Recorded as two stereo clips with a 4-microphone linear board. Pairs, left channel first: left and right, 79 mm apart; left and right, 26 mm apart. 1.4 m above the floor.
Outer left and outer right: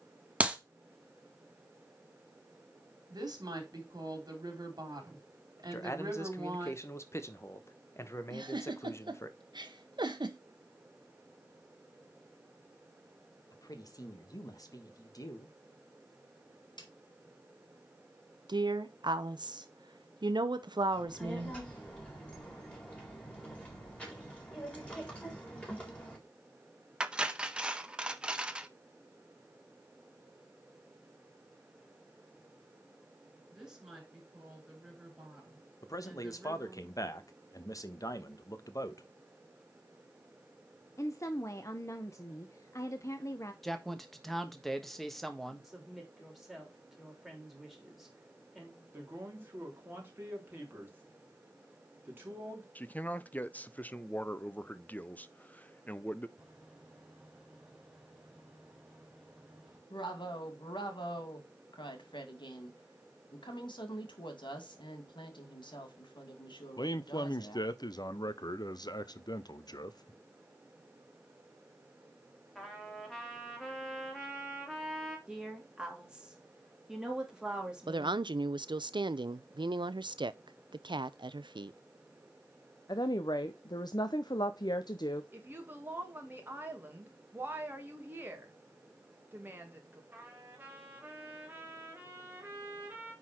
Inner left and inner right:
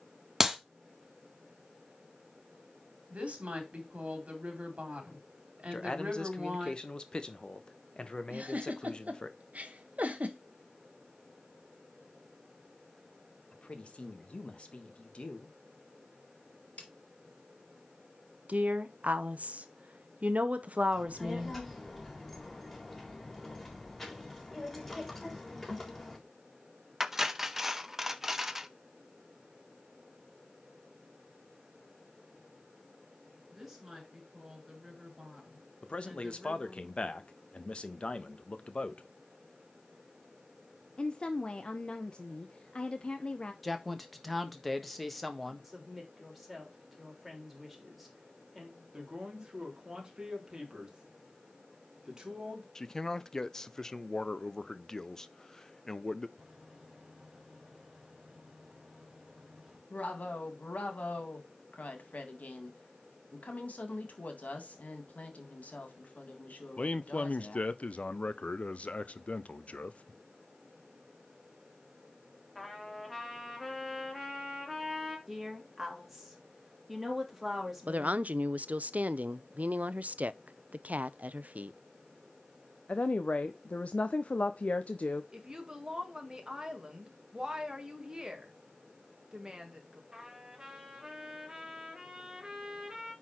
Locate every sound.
0.4 s a clap: 15° right (ahead or behind), 1.3 m
3.1 s a woman speaking: 55° right (ahead or behind), 3.5 m
5.7 s a man speaking: 35° left (ahead or behind), 1.0 m
8.3 s a giggle: 75° right (ahead or behind), 1.2 m
13.5 s a woman speaking: 50° left (ahead or behind), 1.6 m
16.8 s a snare drum: 75° left (ahead or behind), 2 m
18.5 s a woman speaking: 70° right (ahead or behind), 0.8 m
20.9 s a child speaking: 15° left (ahead or behind), 3.5 m
27.0 s cutlery clinking: 15° right (ahead or behind), 0.7 m
33.5 s a woman speaking: 5° right (ahead or behind), 5 m
35.8 s a man speaking: 45° left (ahead or behind), 1.1 m
41.0 s a woman speaking: 40° left (ahead or behind), 0.7 m
43.6 s a man speaking: 5° left (ahead or behind), 1.3 m
45.6 s a woman speaking: 5° right (ahead or behind), 3.5 m
48.9 s a man speaking: 25° right (ahead or behind), 3 m
52.8 s a man speaking: 20° left (ahead or behind), 0.6 m
56.4 s a microwave: 10° right (ahead or behind), 5 m
59.9 s a woman speaking: 85° left, 2 m
66.8 s a man speaking: 60° left (ahead or behind), 0.7 m
72.5 s a trumpet: 5° left (ahead or behind), 2.5 m
75.3 s a woman speaking: 10° right (ahead or behind), 2.5 m
77.9 s a woman speaking: 85° right, 0.6 m
82.9 s a woman speaking: 60° left (ahead or behind), 0.6 m
85.3 s a woman speaking: 25° right (ahead or behind), 2 m
90.1 s a trumpet: 25° right (ahead or behind), 3.5 m